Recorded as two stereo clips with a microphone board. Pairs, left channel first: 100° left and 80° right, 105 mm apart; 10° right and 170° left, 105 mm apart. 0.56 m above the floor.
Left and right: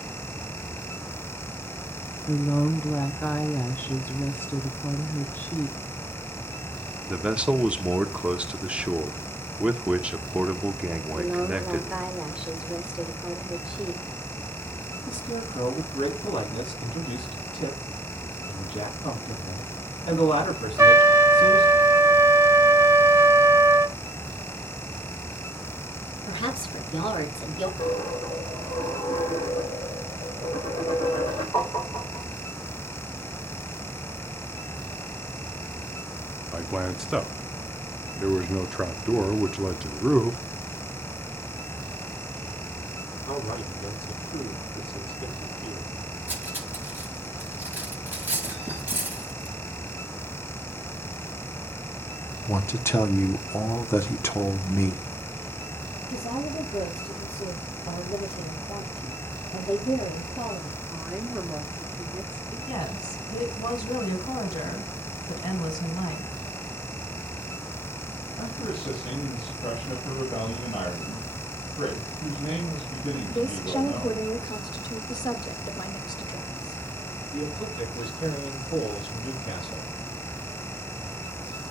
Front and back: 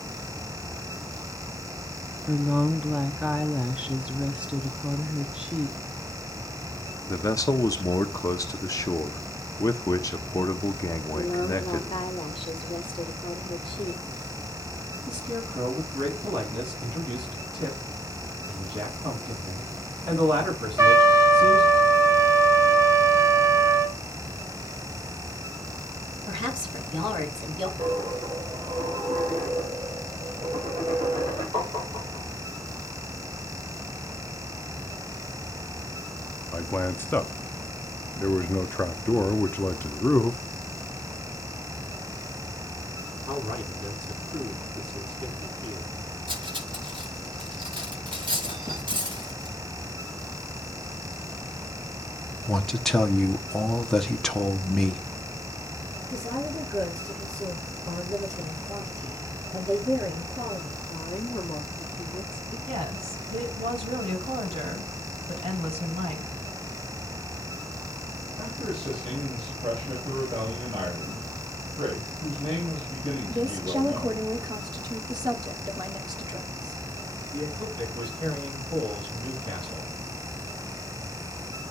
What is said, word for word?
Her long black eyelashes rested upon her cheek. The vessel was moored close to the shore, with which a portable gangway her long connected. Black eyelashes rested upon her cheek. The Scarecrow, with great politeness, introduced Tip and Jack Pumpkinhead, and the latter personage seemed... Perhaps for yards and yards. I glanced up. There was no trap door which led to the roof. How right against a prove this is fifty feet. Want to tell you all that he told me. Desirable goods to consume are limited in quantity, and they vary in quality. Time for multitudes. Yes, it was really a corridor, but endless in length. After assisting in the suppression of the rebellion in Ireland, Drake, whose name was beginning to this be well known. This shall accordingly constitute the subject of my next address. The ecliptic was carrying coals from Newcastle.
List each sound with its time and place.
2.3 s a woman speaking: 110° left, 0.6 m
7.1 s a man speaking: 15° right, 0.8 m
11.1 s a woman speaking: straight ahead, 1.6 m
15.1 s a man speaking: 130° left, 6 m
20.8 s a trumpet: 135° right, 1.1 m
26.3 s a woman speaking: 135° left, 6 m
27.8 s a dropped coin: 125° left, 7 m
31.5 s tapping: 150° left, 4.5 m
36.5 s a man speaking: 5° right, 0.6 m
43.3 s a man speaking: 130° left, 7 m
46.3 s cutlery clinking: 150° right, 2 m
52.5 s a man speaking: 70° left, 0.9 m
56.1 s a woman speaking: 115° left, 7.5 m
60.9 s a woman speaking: 20° right, 1.2 m
62.7 s a woman speaking: 150° left, 3.5 m
68.4 s a man speaking: 135° left, 3.5 m
73.3 s a woman speaking: 130° left, 1.3 m
77.3 s a man speaking: 130° left, 6 m